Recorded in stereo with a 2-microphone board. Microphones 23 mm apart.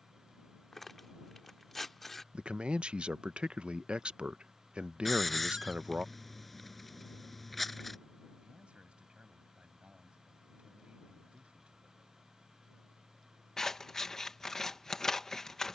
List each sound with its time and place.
0.7 s tearing paper: 10° left (ahead or behind)
2.3 s a man speaking: 60° right (ahead or behind)
5.0 s a hiss: 5° left (ahead or behind)
8.4 s a man speaking: 65° right (ahead or behind)
13.6 s scissors: 20° left (ahead or behind)